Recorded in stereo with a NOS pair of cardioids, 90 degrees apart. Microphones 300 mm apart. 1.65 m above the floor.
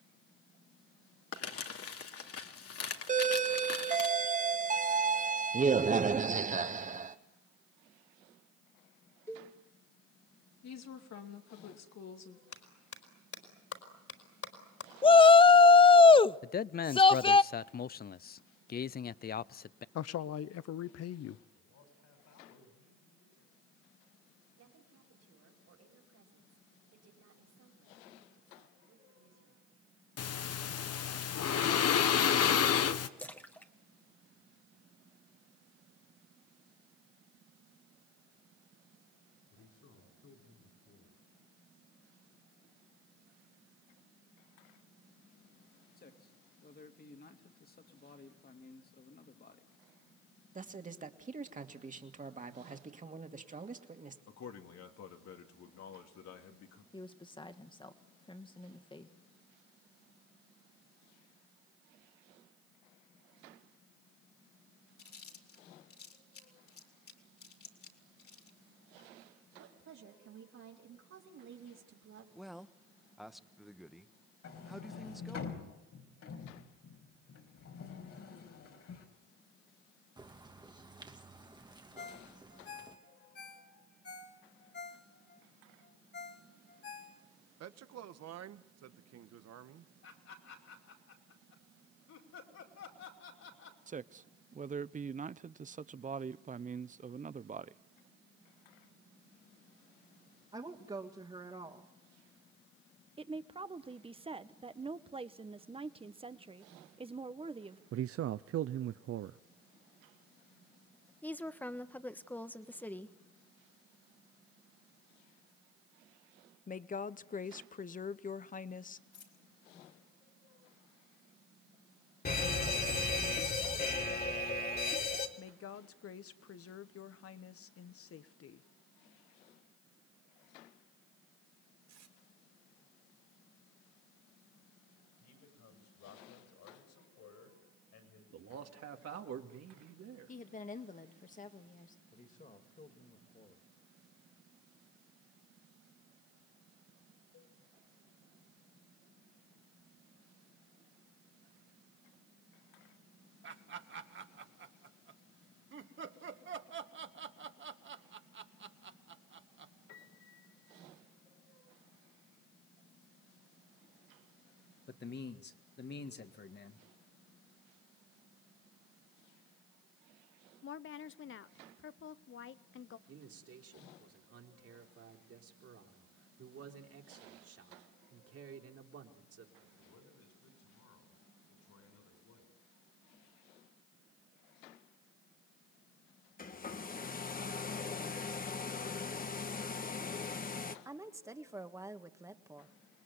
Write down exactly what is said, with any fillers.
You have a visitor. These were from the public schools of... Woo! The dead man's so brother fair. Sat motionless, gazing at the opposite bench. How shall I ever repay you? Whether it be united to such a body by means of another body. Thus it is that Peter's contribution to our Bible has become one of the strongest witnesses. Accordingly, I thought it better to acknowledge that I had become... He was beside himself, crimson in the face. What pleasure can we find in causing ladies to blush? Well, asked the goody, how do things go? Fetch a clothesline, said the king to his army. Six, whether it be united to such a body by means of another body. I won't go to her at all. It may probably be said that no place in this nineteenth century is more worthy of... What he saw filled him with horror. These were from the public schools of the city. May God's grace preserve your highness. May God's grace preserve your highness in safety. He becomes Rockland's ardent supporter, and his... The lost half hour may be there. He had been an invalid for several years. What he saw filled him with horror. But the means, the means, said Ferdinand. More banners went out, purple, white, and gold. In the station was an unterrified desperado who was an excellent shot and carried an abundance of... The weather is good tomorrow. We'll try another flight. I might study for a while with Ledpole.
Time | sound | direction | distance
1.3 | crumpling | 60° left | 2.5 m
3.1 | a doorbell | 25° right | 1.0 m
9.3 | a cowbell | 10° left | 2.5 m
10.6 | a woman speaking | 70° left | 2.5 m
12.5 | a clap | 55° left | 4.5 m
15.0 | a shout | 20° left | 0.6 m
16.4 | a man speaking | 35° left | 0.6 m
19.9 | a man speaking | 65° left | 0.8 m
21.5 | a man speaking | 70° left | 7.5 m
24.6 | a woman speaking | 60° right | 5 m
30.2 | breathing | 60° left | 1.4 m
33.2 | a splash | 5° left | 1.6 m
39.5 | a man speaking | 55° left | 5 m
46.0 | a man speaking | 35° left | 2.5 m
50.5 | a man speaking | 30° right | 2.5 m
54.3 | a man speaking | 70° left | 2.5 m
56.9 | a woman speaking | 15° left | 2 m
65.0 | chewing | 50° left | 3.5 m
69.6 | a woman speaking | 70° right | 4 m
72.3 | a man speaking | straight ahead | 1.3 m
74.4 | a sliding door | 65° left | 4 m
80.2 | a bird | 15° right | 1.7 m
82.0 | a ringtone | 40° left | 3 m
87.6 | a man speaking | 70° right | 1.3 m
90.0 | laughter | 70° left | 5 m
93.9 | a man speaking | 30° right | 0.7 m
100.5 | a woman speaking | 20° right | 2 m
103.2 | a woman speaking | 20° right | 1.3 m
107.9 | a man speaking | 55° right | 0.6 m
111.2 | a woman speaking | 5° left | 1.3 m
116.7 | a woman speaking | 30° left | 0.9 m
119.1 | a dropped coin | 65° left | 4.5 m
122.2 | a fire alarm | 35° left | 3 m
125.4 | a woman speaking | 55° left | 1.2 m
131.9 | tape being pulled | 70° right | 4.5 m
135.2 | a man speaking | 70° left | 7 m
138.3 | a man speaking | 65° right | 2.5 m
140.3 | a woman speaking | 30° left | 2.0 m
142.1 | a man speaking | 25° left | 3 m
147.3 | a cowbell | 55° left | 4.5 m
153.4 | laughter | 45° right | 2 m
159.9 | a piano | 70° left | 4 m
164.9 | a man speaking | 40° left | 1.9 m
170.6 | a woman speaking | 45° left | 0.8 m
173.1 | a man speaking | 55° right | 4 m
179.6 | a man speaking | 70° left | 8 m
186.4 | a hair dryer | 30° left | 1.5 m
190.8 | a woman speaking | 10° right | 1.8 m